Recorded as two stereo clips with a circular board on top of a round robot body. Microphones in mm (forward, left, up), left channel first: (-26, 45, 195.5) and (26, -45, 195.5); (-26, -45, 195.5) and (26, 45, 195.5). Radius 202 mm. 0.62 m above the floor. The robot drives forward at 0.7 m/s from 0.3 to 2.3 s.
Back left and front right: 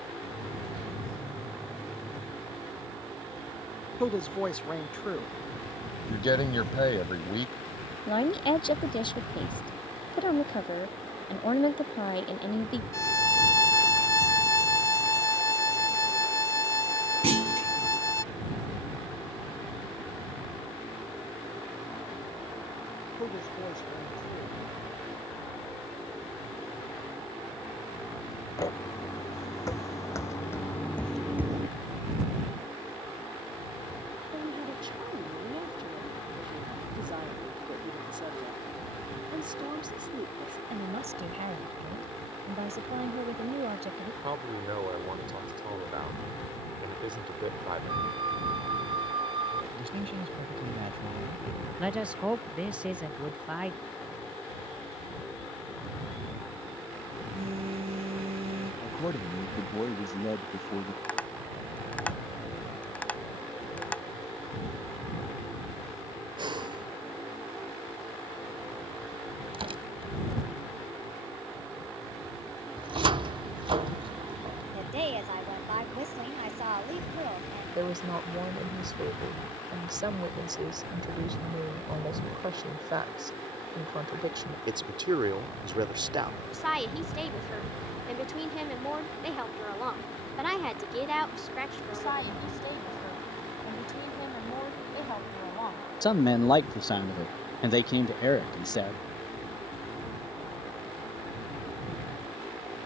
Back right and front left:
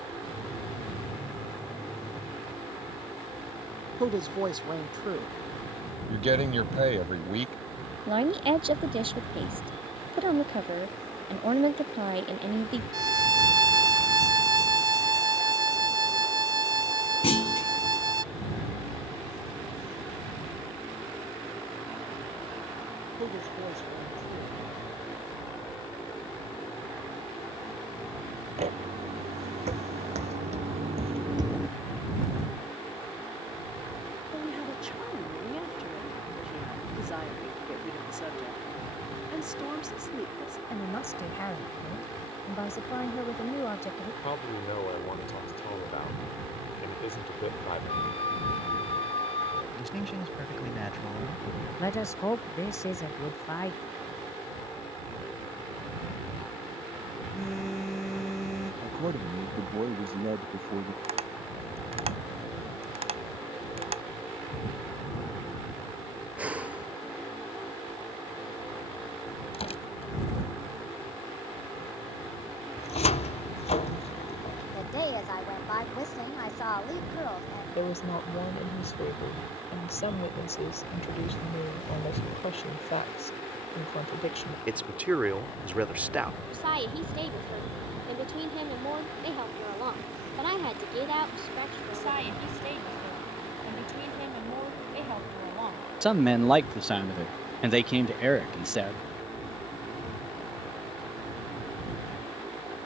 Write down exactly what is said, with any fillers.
Hilda's voice rang true. You're getting your pay every week? Line the edge of the dish with paste. Put on the cover and ornament the pie in any of the... Hilda's voice rang true. Then you had a charming reaction, desiring to get rid of the subject, and staunch and sleepless. And you must stay Harry, and by supplying her with a new object of it... You probably know what I want to talk to Tom about, and it isn't a bit private. The distinction is perfectly natural. Let us hope this is a good fight. Accordingly, the boy was led before the... Today, as I went by whistling, I saw a leaf girl and... There was not one in his favor, and some witnesses introduced new, almost crushing facts in contradiction. Its material was rather stout. Messiah, he stayed with her, and between him and Maud, they helped her along. But I had to get out and scratch for a living. Messiah, he stayed with her, and between him and Maud, they helped her along. Some men liked the sound of it, and they came to Eric and said,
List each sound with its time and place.
4.0 s a woman speaking: 45° left
6.1 s a man speaking: 75° left
8.1 s a woman speaking: 85° left
12.9 s a violin: 80° left
17.2 s a clunk: 90° right
23.2 s a woman speaking: 70° left
28.6 s footsteps: 65° left; by 31.7 s 35° right
34.3 s a woman speaking: 20° right
40.7 s a woman speaking: 55° right
44.2 s a man speaking: 100° right
47.9 s a flute: 100° right
49.7 s a man speaking: 30° right
51.8 s a man speaking: 125° right
57.3 s a phone buzzing: 35° right
58.8 s a man speaking: 65° left
61.0 s tapping: 45° left
66.4 s breathing: 15° right
69.5 s tearing paper: 95° right
72.8 s a cupboard door: 100° right
74.7 s a woman speaking: 65° right
77.8 s a woman speaking: 110° right
84.7 s a man speaking: 15° right
86.5 s a woman speaking: 25° left
91.9 s a woman speaking: 65° left
96.0 s a man speaking: 140° left